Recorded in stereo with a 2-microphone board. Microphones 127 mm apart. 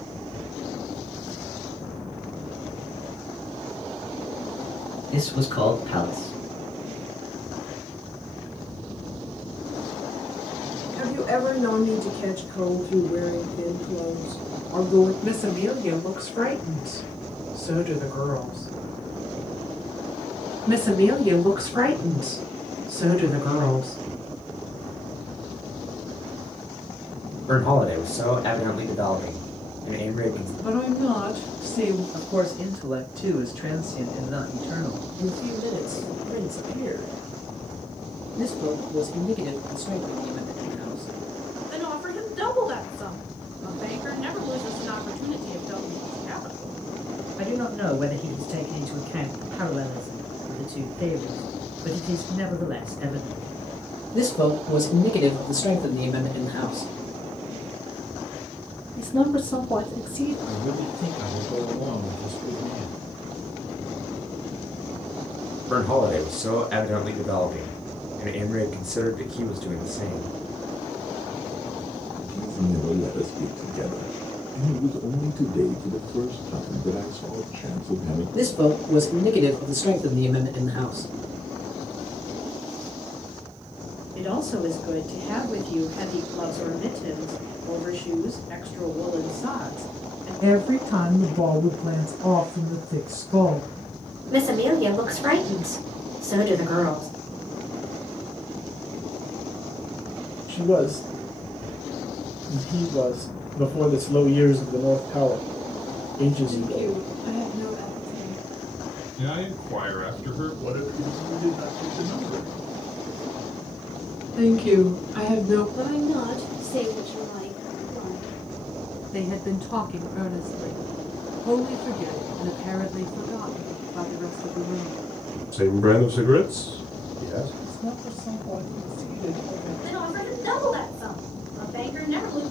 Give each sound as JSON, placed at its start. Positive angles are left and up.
{"t": 5.1, "sound": "a man speaking", "side_deg": 35, "distance_m": 2.0}
{"t": 11.0, "sound": "a woman speaking", "side_deg": 15, "distance_m": 1.9}
{"t": 15.2, "sound": "a woman speaking", "side_deg": 25, "distance_m": 1.9}
{"t": 20.7, "sound": "a woman speaking", "side_deg": -25, "distance_m": 1.5}
{"t": 27.5, "sound": "a man speaking", "side_deg": 35, "distance_m": 1.5}
{"t": 30.6, "sound": "a woman speaking", "side_deg": 10, "distance_m": 1.2}
{"t": 32.1, "sound": "a man speaking", "side_deg": -5, "distance_m": 1.2}
{"t": 35.2, "sound": "a woman speaking", "side_deg": 25, "distance_m": 1.3}
{"t": 38.4, "sound": "a man speaking", "side_deg": 5, "distance_m": 1.4}
{"t": 41.7, "sound": "a woman speaking", "side_deg": 0, "distance_m": 1.3}
{"t": 47.4, "sound": "a man speaking", "side_deg": -10, "distance_m": 1.1}
{"t": 54.1, "sound": "a man speaking", "side_deg": 30, "distance_m": 1.5}
{"t": 59.0, "sound": "a woman speaking", "side_deg": 40, "distance_m": 1.5}
{"t": 60.5, "sound": "a man speaking", "side_deg": 0, "distance_m": 1.5}
{"t": 65.7, "sound": "a man speaking", "side_deg": -5, "distance_m": 1.4}
{"t": 72.2, "sound": "a man speaking", "side_deg": 35, "distance_m": 1.3}
{"t": 78.3, "sound": "a man speaking", "side_deg": -20, "distance_m": 1.3}
{"t": 84.2, "sound": "a woman speaking", "side_deg": 5, "distance_m": 1.5}
{"t": 90.4, "sound": "a woman speaking", "side_deg": -25, "distance_m": 1.6}
{"t": 94.3, "sound": "a woman speaking", "side_deg": -25, "distance_m": 1.4}
{"t": 100.5, "sound": "a man speaking", "side_deg": 20, "distance_m": 1.4}
{"t": 106.5, "sound": "a woman speaking", "side_deg": 45, "distance_m": 2.0}
{"t": 109.2, "sound": "a man speaking", "side_deg": 50, "distance_m": 2.0}
{"t": 110.6, "sound": "a man speaking", "side_deg": -20, "distance_m": 1.7}
{"t": 114.4, "sound": "a woman speaking", "side_deg": 0, "distance_m": 1.2}
{"t": 115.7, "sound": "a woman speaking", "side_deg": 40, "distance_m": 2.0}
{"t": 119.1, "sound": "a woman speaking", "side_deg": 10, "distance_m": 1.5}
{"t": 125.5, "sound": "a man speaking", "side_deg": -25, "distance_m": 1.5}
{"t": 127.6, "sound": "a woman speaking", "side_deg": 30, "distance_m": 1.8}
{"t": 129.8, "sound": "a woman speaking", "side_deg": 20, "distance_m": 1.8}